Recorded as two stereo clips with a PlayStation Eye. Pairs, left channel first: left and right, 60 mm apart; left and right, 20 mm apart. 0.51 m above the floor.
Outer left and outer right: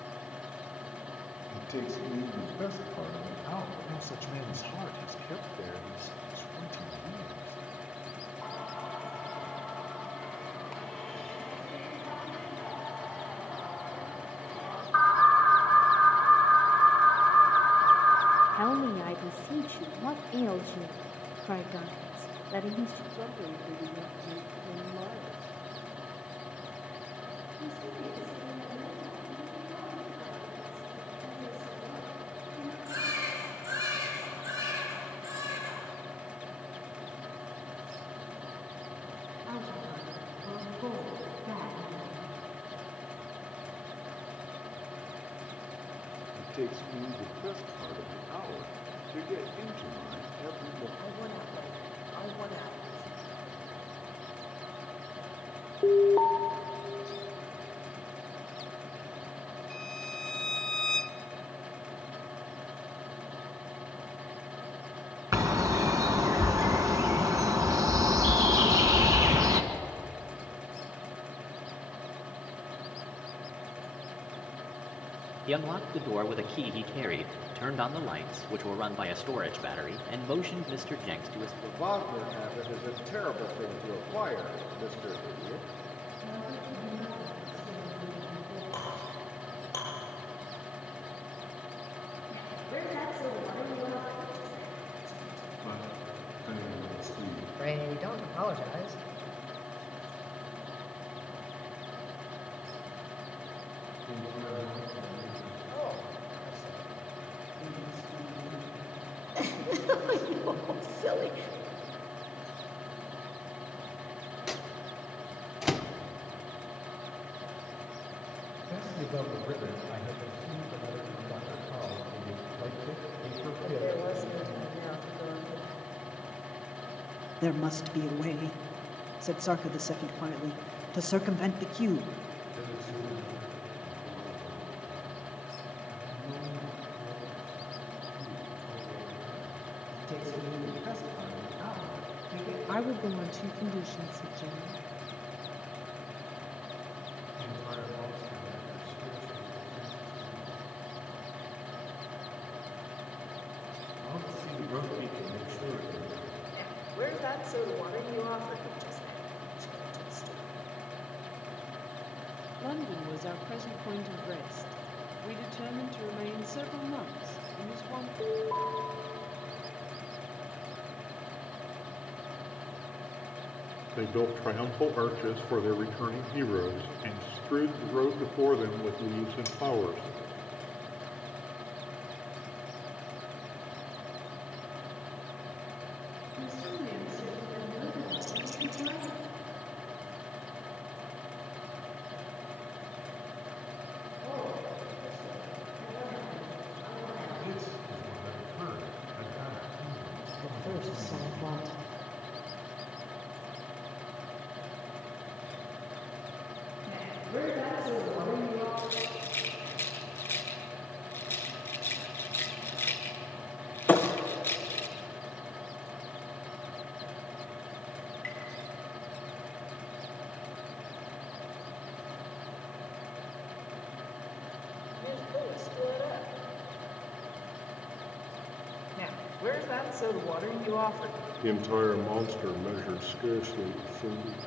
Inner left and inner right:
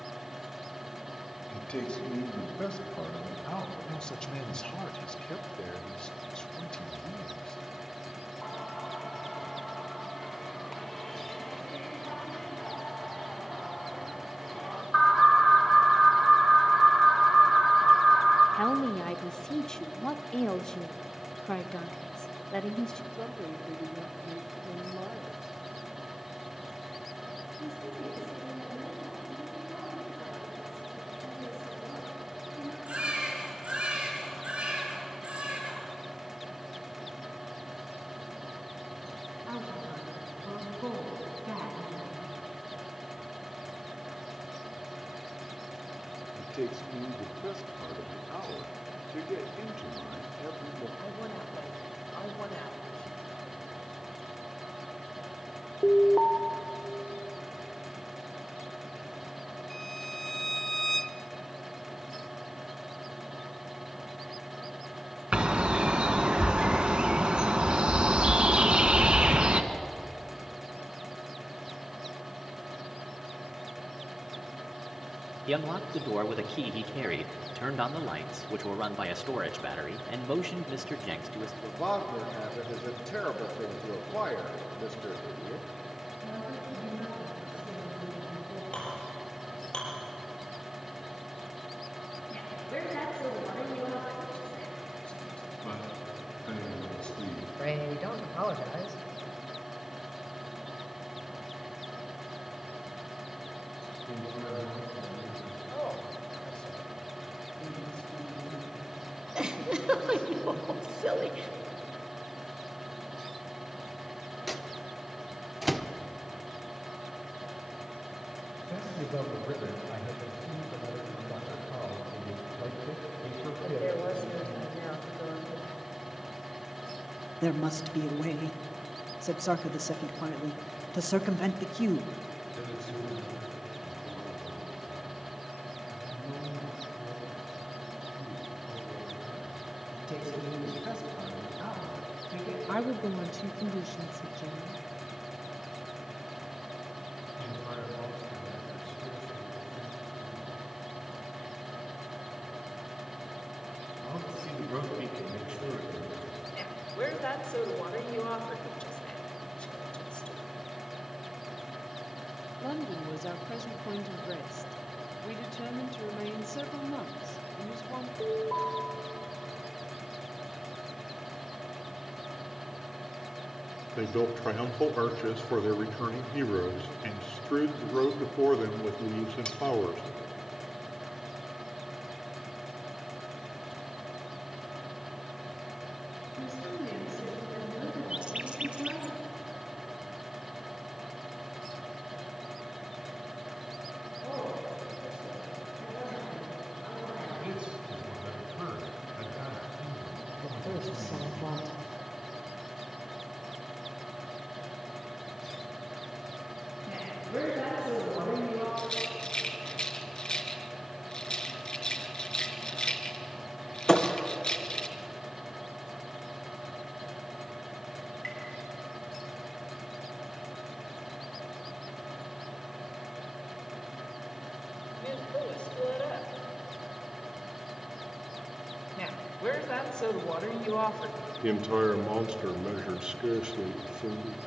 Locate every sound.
1.5 s a man speaking: 65° left (ahead or behind), 1.9 m; by 3.7 s 35° left (ahead or behind), 3 m
3.8 s a man speaking: 40° left (ahead or behind), 1.1 m
8.4 s singing: 10° left (ahead or behind), 2.0 m
14.9 s an alarm: 15° left (ahead or behind), 6.5 m
18.5 s a woman speaking: 35° left (ahead or behind), 0.9 m
23.1 s a woman speaking: 40° right (ahead or behind), 0.9 m
27.6 s a woman speaking: 10° right (ahead or behind), 9.5 m
32.9 s a baby crying: 85° right, 8 m
39.5 s a woman speaking: 65° right (ahead or behind), 5.5 m
46.4 s a man speaking: 20° right (ahead or behind), 1.0 m
51.0 s a woman speaking: 60° left (ahead or behind), 2.5 m
55.8 s an alarm: 35° left (ahead or behind), 0.9 m
59.7 s a violin: 10° left (ahead or behind), 0.6 m
65.3 s a bird: 70° right (ahead or behind), 1.3 m
75.5 s a man speaking: 15° right (ahead or behind), 0.8 m
81.6 s a man speaking: 20° left (ahead or behind), 1.5 m
86.2 s a woman speaking: 80° right, 7.5 m
88.7 s a clink: 55° left (ahead or behind), 6.5 m
92.3 s a woman speaking: 55° left (ahead or behind), 9 m
95.6 s a man speaking: 55° left (ahead or behind), 5 m
97.6 s a man speaking: 5° left (ahead or behind), 1.7 m
104.1 s a man speaking: 35° left (ahead or behind), 4 m
105.7 s a man speaking: 55° left (ahead or behind), 1.8 m
107.6 s a man speaking: 55° left (ahead or behind), 6 m
109.3 s a giggle: 45° right (ahead or behind), 1.6 m
114.5 s a microwave: 5° right (ahead or behind), 0.9 m
118.7 s a man speaking: centre (ahead or behind), 3 m
123.6 s a woman speaking: 75° left (ahead or behind), 2 m
127.4 s a man speaking: 10° left (ahead or behind), 0.7 m
132.6 s a man speaking: 15° left (ahead or behind), 9 m
135.9 s a man speaking: 30° right (ahead or behind), 4 m
139.9 s a man speaking: 45° right (ahead or behind), 3 m
142.7 s a woman speaking: 5° right (ahead or behind), 0.7 m
147.4 s a man speaking: 10° left (ahead or behind), 3 m
154.0 s a man speaking: 60° right (ahead or behind), 3.5 m
156.5 s a woman speaking: 65° left (ahead or behind), 2.0 m
162.6 s a woman speaking: 15° left (ahead or behind), 0.7 m
168.2 s an alarm: 15° left (ahead or behind), 3 m
173.9 s a man speaking: 30° left (ahead or behind), 1.1 m
179.4 s cutlery clinking: 50° left (ahead or behind), 1.3 m
186.4 s a woman speaking: 10° right (ahead or behind), 6 m
188.1 s a bird: 70° right (ahead or behind), 0.9 m
194.2 s a man speaking: 65° right (ahead or behind), 8.5 m
195.8 s a woman speaking: 5° left (ahead or behind), 8 m
197.4 s a man speaking: 55° right (ahead or behind), 2.5 m
200.4 s a woman speaking: 5° right (ahead or behind), 1.8 m
206.9 s a woman speaking: 70° right (ahead or behind), 7 m
208.8 s a rattle: 40° left (ahead or behind), 1.3 m
213.9 s a thud: 30° left (ahead or behind), 2 m
218.2 s tapping: 15° left (ahead or behind), 4.5 m
225.0 s a woman speaking: 70° left (ahead or behind), 2.5 m
229.0 s a woman speaking: 50° left (ahead or behind), 2 m
231.4 s a man speaking: 45° right (ahead or behind), 1.1 m